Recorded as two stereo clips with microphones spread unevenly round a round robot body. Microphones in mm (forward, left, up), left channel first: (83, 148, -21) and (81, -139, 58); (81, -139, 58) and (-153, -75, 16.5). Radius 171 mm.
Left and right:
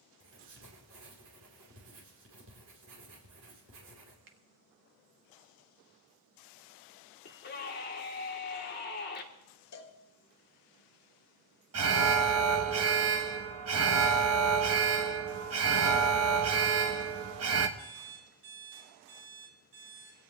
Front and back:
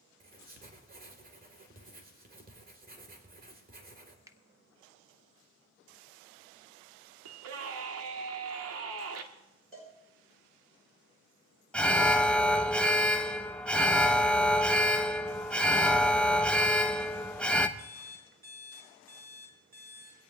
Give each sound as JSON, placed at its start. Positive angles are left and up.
{"t": 0.2, "sound": "writing", "azimuth_deg": -145, "distance_m": 3.0}
{"t": 4.3, "sound": "a finger snap", "azimuth_deg": -140, "distance_m": 1.0}
{"t": 7.2, "sound": "a scream", "azimuth_deg": 145, "distance_m": 1.4}
{"t": 9.7, "sound": "a cowbell", "azimuth_deg": 75, "distance_m": 3.0}
{"t": 11.7, "sound": "an alarm", "azimuth_deg": -115, "distance_m": 1.0}
{"t": 17.8, "sound": "an alarm clock", "azimuth_deg": -145, "distance_m": 4.5}